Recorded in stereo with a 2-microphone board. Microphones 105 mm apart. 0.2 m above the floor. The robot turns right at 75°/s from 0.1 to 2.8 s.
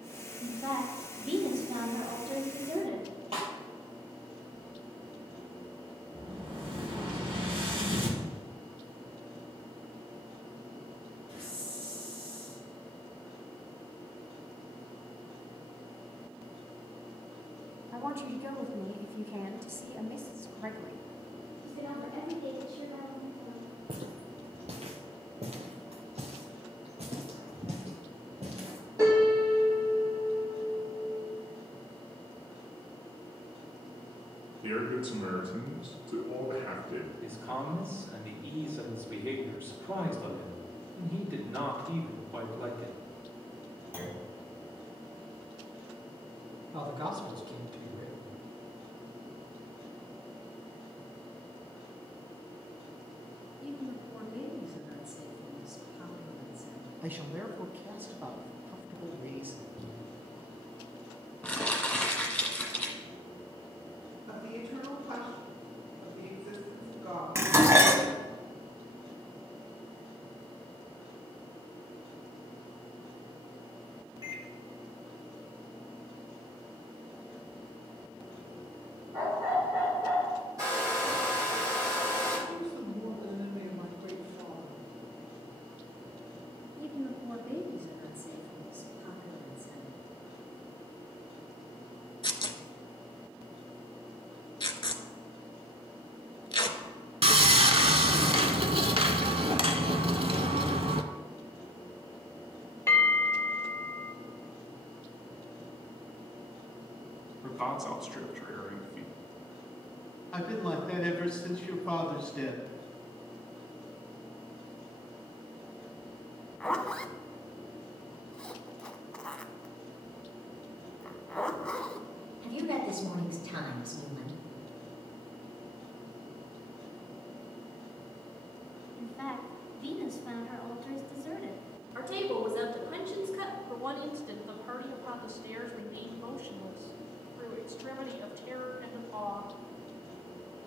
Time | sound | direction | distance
0.4 | a woman speaking | 120° left | 4 m
3.3 | a snare drum | 70° right (ahead or behind) | 3 m
6.2 | an explosion | 60° right (ahead or behind) | 2 m
11.3 | a hiss | 70° right (ahead or behind) | 4.5 m
17.9 | a woman speaking | 25° right (ahead or behind) | 1.0 m
21.6 | a woman speaking | 70° right (ahead or behind) | 3 m
23.9 | footsteps | 70° right (ahead or behind) | 1.0 m
29.0 | a piano | 35° right (ahead or behind) | 4 m
34.6 | a man speaking | 65° right (ahead or behind) | 4 m
37.2 | a man speaking | 25° right (ahead or behind) | 3.5 m
43.9 | a clunk | 25° right (ahead or behind) | 3.5 m
46.7 | a man speaking | 50° right (ahead or behind) | 2.5 m
53.6 | a woman speaking | 5° right (ahead or behind) | 2.5 m
57.0 | a man speaking | 20° right (ahead or behind) | 1.1 m
59.8 | crumpling | 10° left (ahead or behind) | 1.8 m
64.3 | a woman speaking | 55° right (ahead or behind) | 3 m
67.3 | dishes clattering | 30° right (ahead or behind) | 0.7 m
74.2 | a microwave | 45° right (ahead or behind) | 1.7 m
79.1 | a dog barking | 40° right (ahead or behind) | 4 m
80.6 | a hair dryer | 35° right (ahead or behind) | 3.5 m
82.5 | a woman speaking | 45° right (ahead or behind) | 3.5 m
86.8 | a woman speaking | 25° right (ahead or behind) | 2.5 m
92.2 | tearing paper | 50° left (ahead or behind) | 0.7 m
97.2 | sawing | 65° right (ahead or behind) | 0.6 m
102.9 | a bell | 25° left (ahead or behind) | 0.8 m
107.4 | a man speaking | 5° right (ahead or behind) | 1.4 m
110.3 | a man speaking | 10° left (ahead or behind) | 1.4 m
116.6 | a zipper | 10° left (ahead or behind) | 0.5 m
122.4 | a woman speaking | 55° right (ahead or behind) | 4 m
129.0 | a woman speaking | 5° left (ahead or behind) | 2 m
131.9 | a woman speaking | 25° right (ahead or behind) | 3 m
133.7 | a woman speaking | 25° right (ahead or behind) | 1.2 m